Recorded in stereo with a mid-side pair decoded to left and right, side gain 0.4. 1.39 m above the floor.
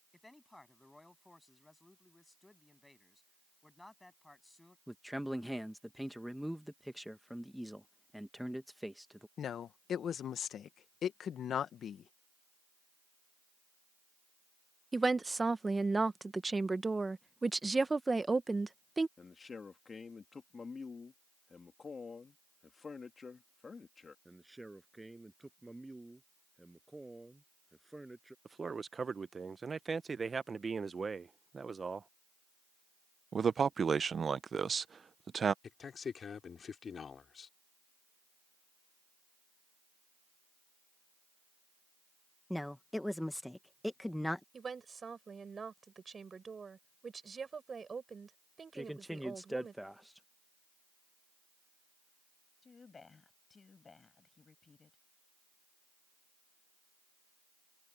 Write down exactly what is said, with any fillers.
If any part of the royal forces resolutely withstood the invaders, would not that part soon... With trembling hands, the painter removed the picture from the easel and turned its face to the... No, it was a mistake. It could not be. He went softly and knocked at the chamber door, which Giroflée opened. Think and the sheriff came and took my mule and my corn and furniture, furniture. And the sheriff came and took my mule and my corn and furniture. The floor was covered with things, and I fancy they happened to be in his way. That was all. With a population like this, the town... Take taxi cab and fifty dollars. No, it was a mistake. It could not... He went softly and knocked at the chamber door, which Giroflée opened, thinking it was the old woman. She continued steadfast. Too bad, too bad, he repeated.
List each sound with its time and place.
0.1 s a man speaking: 15° left
4.9 s a man speaking: straight ahead
9.4 s a woman speaking: 65° left
14.9 s a woman speaking: 20° right
19.2 s a man speaking: 40° left
24.2 s a man speaking: 10° right
28.4 s a man speaking: 35° right
33.3 s a man speaking: 40° right
35.6 s a man speaking: 50° left
42.5 s a woman speaking: 10° left
44.5 s a woman speaking: 40° right
48.7 s a man speaking: straight ahead
52.6 s a woman speaking: 40° left